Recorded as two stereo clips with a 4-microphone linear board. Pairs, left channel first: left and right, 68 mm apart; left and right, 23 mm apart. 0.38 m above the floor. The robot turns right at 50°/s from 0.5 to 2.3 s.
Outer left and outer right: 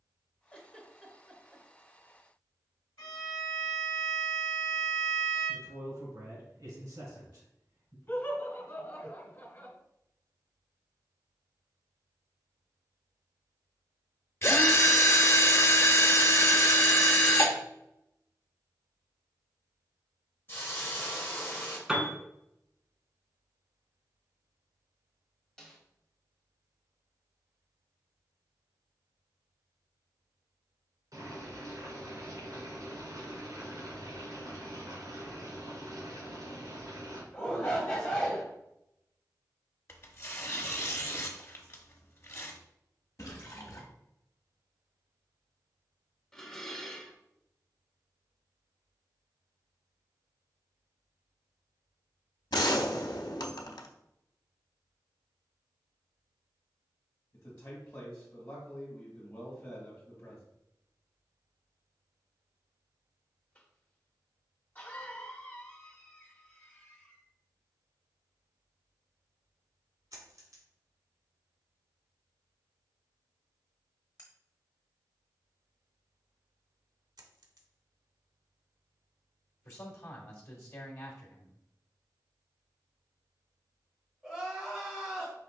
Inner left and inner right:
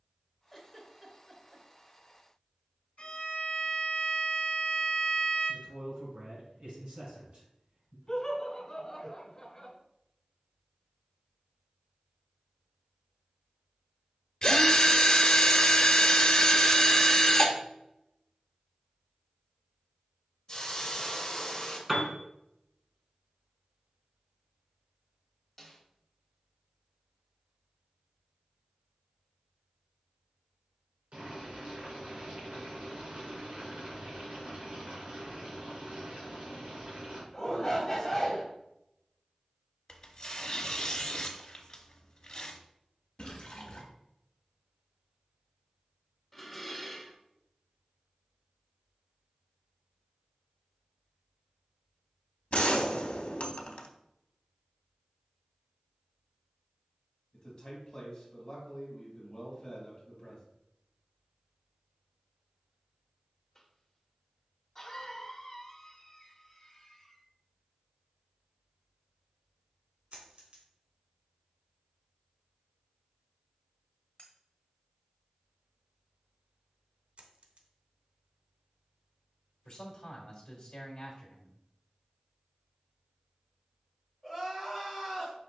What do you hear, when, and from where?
0.5 s a giggle: 20° left (ahead or behind), 0.8 m; by 1.7 s 15° right (ahead or behind), 0.8 m
3.0 s a violin: 80° left, 0.9 m
5.5 s a man speaking: 55° right (ahead or behind), 2 m
8.1 s laughter: 40° left (ahead or behind), 1.3 m
14.4 s a drill: 40° left (ahead or behind), 0.6 m
20.5 s a hiss: 40° left (ahead or behind), 1.1 m
21.9 s a piano: 5° right (ahead or behind), 0.9 m
25.6 s a snare drum: 10° left (ahead or behind), 1.2 m
31.1 s boiling: 60° right (ahead or behind), 2.5 m
37.3 s a shout: 20° left (ahead or behind), 2 m
39.9 s tearing paper: 40° left (ahead or behind), 0.7 m
43.2 s a splash: 50° left (ahead or behind), 1.1 m
46.3 s dishes clattering: 10° left (ahead or behind), 0.5 m
52.5 s a gunshot: 80° left, 0.6 m
57.3 s a man speaking: 30° left (ahead or behind), 2 m
63.5 s a cough: 25° left (ahead or behind), 0.8 m
70.1 s a dropped coin: 60° right (ahead or behind), 1.5 m
74.2 s cutlery clinking: 60° left (ahead or behind), 1.1 m
77.2 s a dropped coin: 90° right, 0.8 m
79.7 s a man speaking: 40° left (ahead or behind), 1.3 m
84.2 s crying: 10° right (ahead or behind), 1.9 m